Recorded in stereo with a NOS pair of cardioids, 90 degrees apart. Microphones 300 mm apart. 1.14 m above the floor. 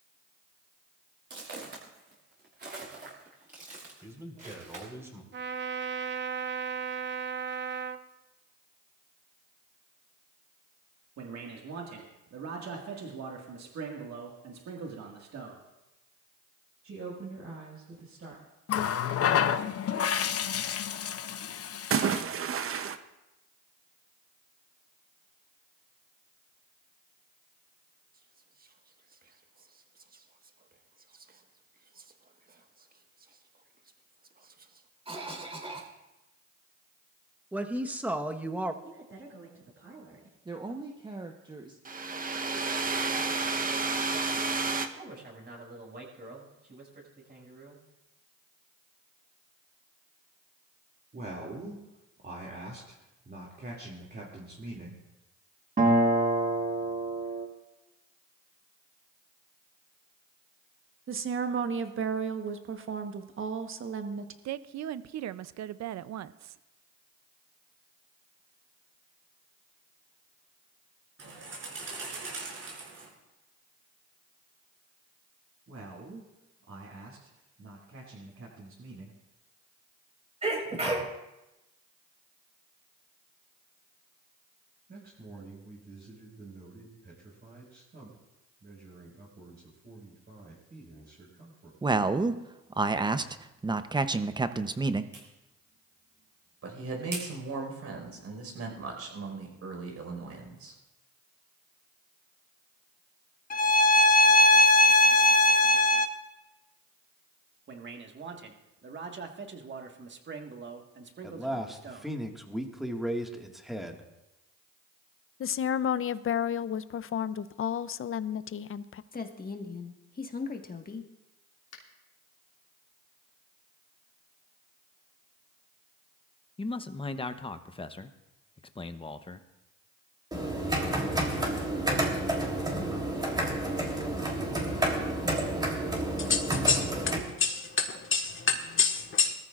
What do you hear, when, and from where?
1.3 s footsteps: 40° right, 5.5 m; by 4.9 s 25° right, 7.5 m
4.0 s a man speaking: 10° right, 4.5 m
5.3 s a trumpet: 40° right, 0.8 m
11.2 s a man speaking: 60° right, 2.0 m
16.8 s a woman speaking: 45° right, 6 m
18.7 s a running tap: 55° left, 0.7 m
21.9 s a splash: 45° right, 0.8 m
28.1 s whispering: 30° right, 1.5 m
35.0 s a cough: 20° right, 3.5 m
37.5 s a woman speaking: 5° right, 1.2 m
38.8 s a woman speaking: 45° right, 8 m
40.5 s a woman speaking: 15° right, 1.1 m
41.9 s a hair dryer: 30° right, 1.0 m
45.0 s a man speaking: 35° right, 6.5 m
51.1 s a man speaking: 30° right, 2.5 m
55.8 s a guitar: 30° right, 8 m
61.1 s a woman speaking: 45° right, 1.3 m
64.5 s a woman speaking: 60° right, 0.6 m
71.2 s a bird: 55° right, 6.5 m
75.7 s a man speaking: 45° right, 8 m
80.4 s a sneeze: 20° right, 5 m
84.9 s a man speaking: 35° right, 5.5 m
91.8 s a man speaking: 15° right, 0.8 m
95.1 s a clap: 35° right, 6 m
96.6 s a man speaking: 55° right, 5 m
103.5 s a violin: 30° left, 1.0 m
107.7 s a man speaking: 40° right, 1.7 m
111.2 s a man speaking: straight ahead, 1.8 m
115.4 s a woman speaking: 45° left, 0.6 m
119.1 s a woman speaking: 30° left, 1.6 m
121.7 s a finger snap: 55° left, 3 m
126.6 s a man speaking: 20° left, 0.9 m
130.3 s typing on a keyboard: 15° right, 3 m
136.2 s scissors: 45° left, 1.5 m